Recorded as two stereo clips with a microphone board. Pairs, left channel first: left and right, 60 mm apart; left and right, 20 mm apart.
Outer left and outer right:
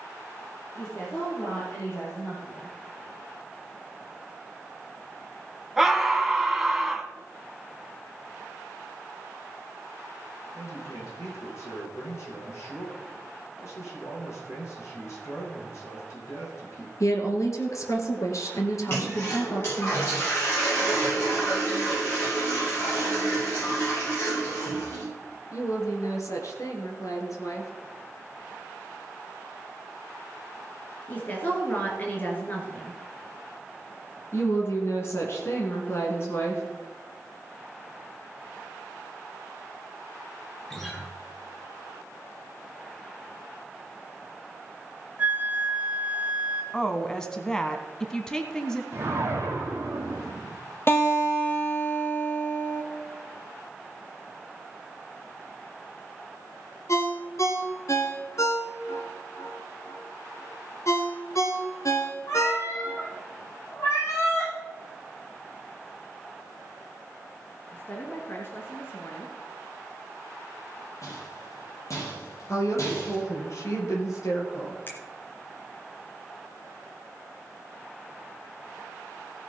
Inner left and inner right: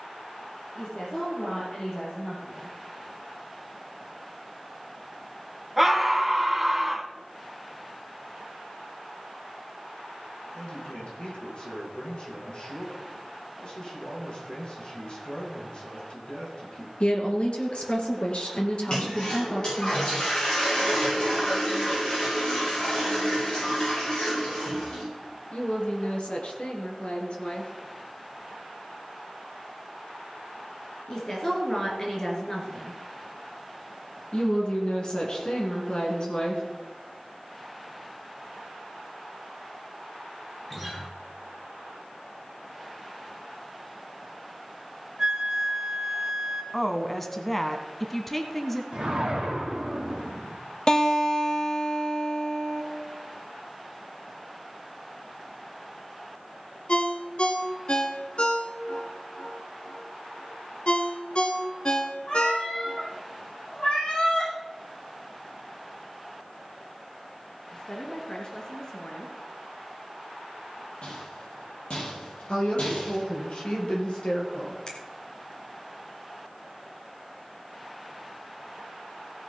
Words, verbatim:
He says a whole lot and he does nothing. Ah! Wendy can't eat what Sarah brings her, I'm sure. Also, she almost fancies she was starving herself to death to keep... He had only to express a wish and Natasha could jump up and... You will do no such thing, replied his wife. He says a whole lot and he does nothing. You will do no such thing, replied his wife. Oh, as to that, if you take things at... I studied my French lesson this morning. Alyosha told him she had been hysterical.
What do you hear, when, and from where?
0.8 s a woman speaking: 45° left (ahead or behind), 4 m; by 2.8 s 30° left (ahead or behind), 4 m
5.8 s a scream: 5° right (ahead or behind), 1.3 m
10.5 s a man speaking: 50° left (ahead or behind), 7 m
17.0 s a woman speaking: 60° left (ahead or behind), 2.5 m
18.9 s a toilet flushing: 40° left (ahead or behind), 7 m
25.5 s a woman speaking: 60° left (ahead or behind), 3 m
31.1 s a woman speaking: 30° left (ahead or behind), 3 m
34.3 s a woman speaking: 45° left (ahead or behind), 2 m
40.7 s a guitar: 5° left (ahead or behind), 2.5 m
45.2 s a flute: 25° right (ahead or behind), 0.8 m
46.7 s a woman speaking: 10° left (ahead or behind), 1.1 m
48.9 s a whoosh: 50° right (ahead or behind), 2.5 m
50.9 s a guitar: 40° left (ahead or behind), 1.7 m
56.9 s a ringtone: 55° left (ahead or behind), 1.3 m
62.3 s a cat meowing: 50° left (ahead or behind), 5.5 m
67.7 s a woman speaking: 40° left (ahead or behind), 2.5 m
71.0 s a rattle: 55° left (ahead or behind), 5.5 m
72.5 s a woman speaking: 55° left (ahead or behind), 4.5 m
74.9 s a finger snap: 35° left (ahead or behind), 1.9 m